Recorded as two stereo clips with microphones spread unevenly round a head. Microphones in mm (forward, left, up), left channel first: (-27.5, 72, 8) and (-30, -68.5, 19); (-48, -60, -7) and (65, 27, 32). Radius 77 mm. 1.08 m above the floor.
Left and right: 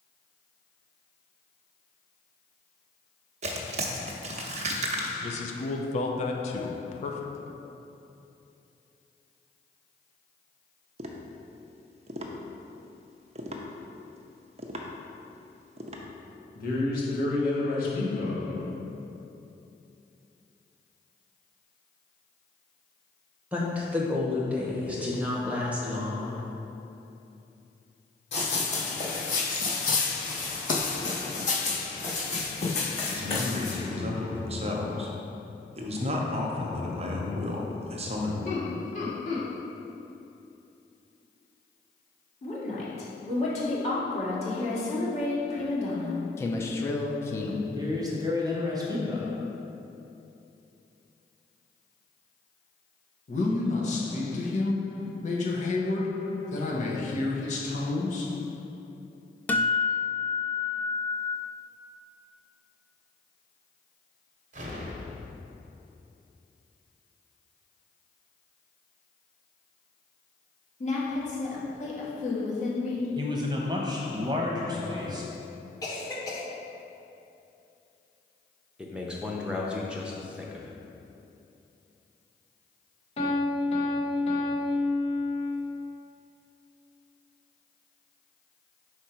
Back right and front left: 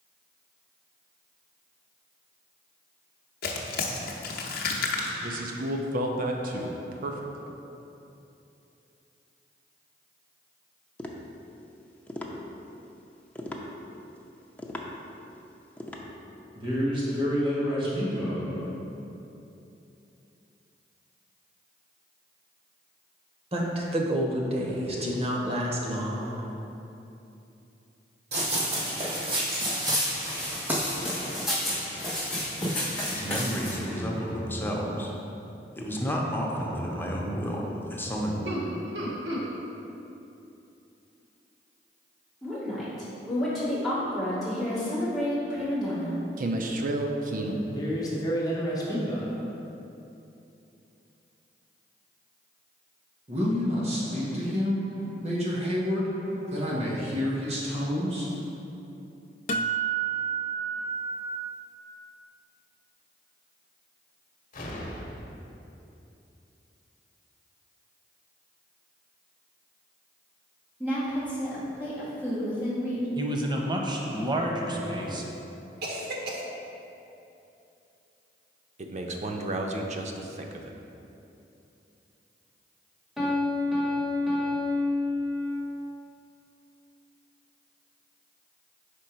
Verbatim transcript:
Missus Gould felt that too, perfectly. There's the very letter I speak of. But the golden days did not last long. Memories resembled themselves. It was not often that of my own will I summoned one. One night, we went to the opera to hear a celebrated prima donna. Came a shrill, keen, here's the very letter I speak of. Will you not speak to him, Major Hayward, that I may hear his tones? Nat had set a plate of food within reach. He was in a much larger space. It makes one drowsy just to think of it.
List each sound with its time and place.
3.4 s tearing paper: 120° right, 0.8 m
5.2 s a man speaking: 70° left, 0.6 m
11.0 s tapping: 90° right, 0.6 m
16.6 s a man speaking: 100° left, 1.6 m
23.5 s a woman speaking: 10° right, 0.9 m
28.3 s running footsteps: 40° left, 1.8 m; by 33.8 s 135° left, 3.5 m
33.1 s a man speaking: 95° right, 0.8 m
38.5 s laughter: 45° left, 1.7 m
42.4 s a woman speaking: 130° left, 2 m
46.4 s a man speaking: 30° left, 0.6 m
47.7 s a man speaking: 145° right, 0.9 m
53.3 s a man speaking: 90° left, 1.0 m
59.5 s a guitar: 170° left, 0.5 m
64.5 s an explosion: 120° right, 0.9 m
70.8 s a woman speaking: 120° left, 1.9 m
73.2 s a man speaking: 25° right, 0.8 m
75.8 s a cough: 25° left, 1.1 m
78.8 s a man speaking: 5° right, 0.6 m
83.2 s a piano: 130° left, 1.1 m